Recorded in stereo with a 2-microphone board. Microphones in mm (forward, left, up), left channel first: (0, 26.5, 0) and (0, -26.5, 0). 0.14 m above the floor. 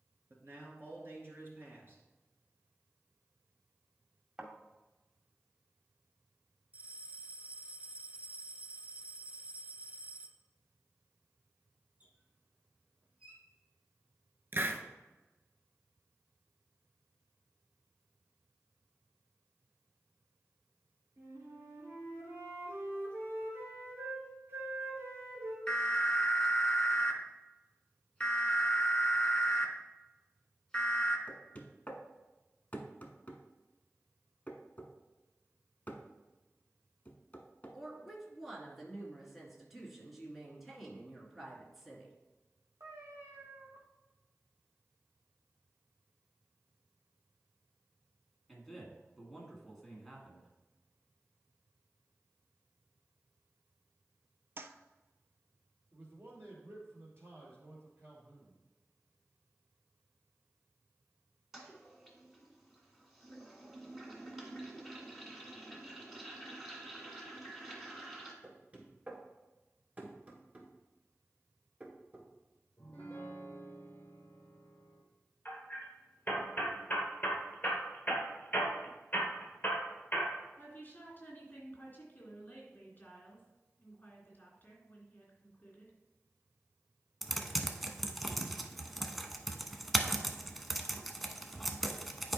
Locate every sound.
0.3 s a man speaking: 50° right (ahead or behind), 1.8 m
4.4 s a thud: 25° right (ahead or behind), 2 m
6.7 s a bell: 25° right (ahead or behind), 0.7 m
12.0 s a squeak: 25° right (ahead or behind), 0.9 m
14.5 s a hiss: 45° right (ahead or behind), 0.6 m
21.2 s a flute: 50° right (ahead or behind), 2.5 m
25.7 s an alarm: 10° left (ahead or behind), 0.9 m
31.3 s knocking: 30° left (ahead or behind), 0.8 m
37.7 s a woman speaking: centre (ahead or behind), 2 m
42.8 s a cat meowing: 80° right, 1.9 m
48.5 s a man speaking: centre (ahead or behind), 1.6 m
54.6 s a toilet flushing: 45° right (ahead or behind), 0.5 m
55.9 s a man speaking: 50° right (ahead or behind), 2.5 m
61.5 s a toilet flushing: 5° right (ahead or behind), 1.6 m
68.4 s knocking: 30° right (ahead or behind), 1.8 m
72.8 s a piano: 35° left (ahead or behind), 2 m
75.5 s hammering: 30° left (ahead or behind), 2 m
80.6 s a woman speaking: 35° left (ahead or behind), 2 m
87.2 s typing on a keyboard: centre (ahead or behind), 0.6 m